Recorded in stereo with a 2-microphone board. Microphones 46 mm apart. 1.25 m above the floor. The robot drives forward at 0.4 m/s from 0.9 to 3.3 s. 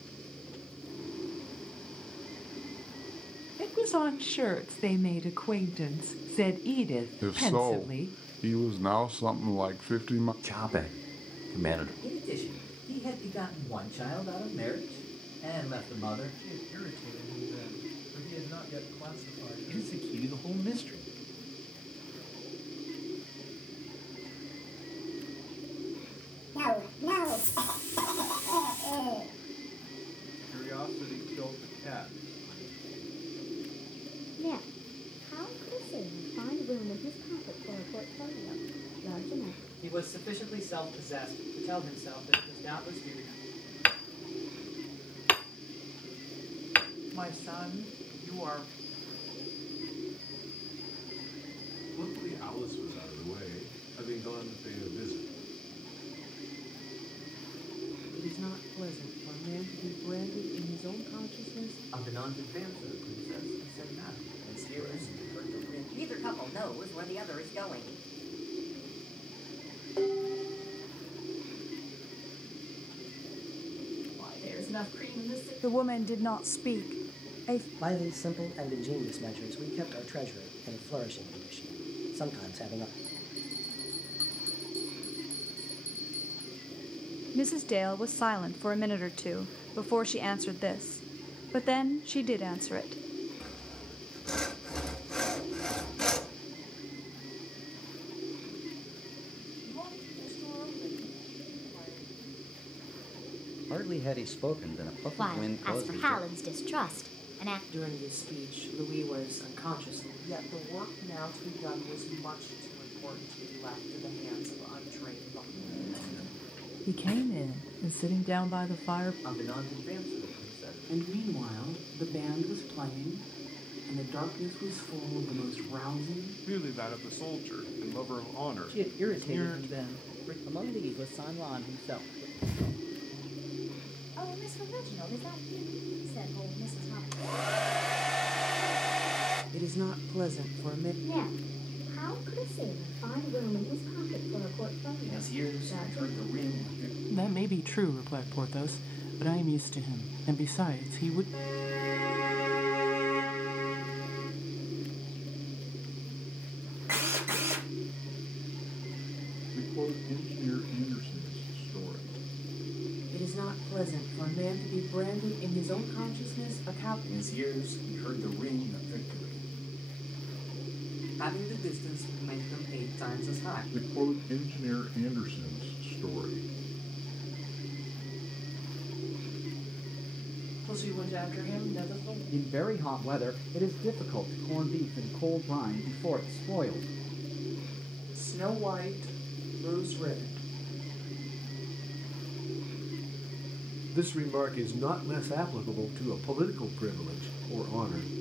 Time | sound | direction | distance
3.6 | a woman speaking | 25° left (ahead or behind) | 0.6 m
7.2 | a man speaking | 25° right (ahead or behind) | 0.5 m
10.4 | a man speaking | 90° right | 1.1 m
12.0 | a man speaking | 85° left | 3 m
16.4 | a man speaking | 85° left | 5.5 m
19.7 | a man speaking | 5° left (ahead or behind) | 1.6 m
26.6 | a cough | 65° left (ahead or behind) | 3 m
30.4 | a man speaking | 25° left (ahead or behind) | 2.0 m
34.4 | a woman speaking | 55° left (ahead or behind) | 0.7 m
39.8 | a man speaking | 80° left | 5 m
42.3 | hammering | 40° left (ahead or behind) | 1.0 m
47.1 | a woman speaking | 35° right (ahead or behind) | 1.8 m
48.8 | an alarm clock | 50° left (ahead or behind) | 3.5 m
52.0 | a man speaking | 70° left (ahead or behind) | 6 m
58.1 | a woman speaking | 25° left (ahead or behind) | 1.2 m
61.9 | a man speaking | 30° right (ahead or behind) | 3 m
64.4 | a man speaking | 85° left | 5 m
65.9 | a woman speaking | 60° left (ahead or behind) | 2.5 m
70.0 | dishes clattering | 15° left (ahead or behind) | 1.5 m
74.2 | a woman speaking | 80° left | 4 m
75.6 | a woman speaking | 70° left (ahead or behind) | 0.5 m
77.8 | a man speaking | 5° right (ahead or behind) | 1.0 m
83.0 | a bell | 80° left | 4 m
87.3 | a woman speaking | 20° left (ahead or behind) | 0.5 m
93.4 | sawing | 15° left (ahead or behind) | 0.8 m
99.6 | a woman speaking | 90° left | 4 m
103.7 | a man speaking | 15° left (ahead or behind) | 0.5 m
105.2 | a woman speaking | 10° left (ahead or behind) | 1.0 m
107.7 | a woman speaking | 35° right (ahead or behind) | 2.5 m
110.2 | a woman speaking | 70° left (ahead or behind) | 1.6 m
115.5 | a drawer | 45° left (ahead or behind) | 5 m
116.9 | a woman speaking | 40° left (ahead or behind) | 0.6 m
119.2 | a man speaking | 70° left (ahead or behind) | 3 m
120.9 | a woman speaking | 40° right (ahead or behind) | 2.5 m
126.5 | a man speaking | 40° left (ahead or behind) | 1.0 m
128.7 | a man speaking | 45° right (ahead or behind) | 1.3 m
130.5 | a man speaking | 55° right (ahead or behind) | 0.6 m
132.4 | a thud | 35° right (ahead or behind) | 1.2 m
134.2 | a woman speaking | 70° left (ahead or behind) | 2 m
137.1 | a hair dryer | 10° left (ahead or behind) | 0.8 m
139.5 | a woman speaking | 75° right (ahead or behind) | 0.9 m
141.0 | a woman speaking | 85° left | 4 m
145.1 | a man speaking | 25° left (ahead or behind) | 2.5 m
147.1 | a woman speaking | 45° left (ahead or behind) | 0.7 m
151.3 | a violin | 80° left | 4 m
156.9 | a drill | 75° right (ahead or behind) | 1.7 m
159.6 | a man speaking | 10° left (ahead or behind) | 1.4 m
163.1 | a woman speaking | 55° left (ahead or behind) | 2.5 m
167.1 | a man speaking | 75° left (ahead or behind) | 5 m
171.2 | a man speaking | 65° left (ahead or behind) | 3.5 m
173.7 | a man speaking | 25° right (ahead or behind) | 1.7 m
180.7 | a woman speaking | 80° left | 4.5 m
182.3 | a man speaking | 20° left (ahead or behind) | 0.9 m
188.2 | a woman speaking | 70° right (ahead or behind) | 2 m
193.9 | a man speaking | 55° right (ahead or behind) | 1.2 m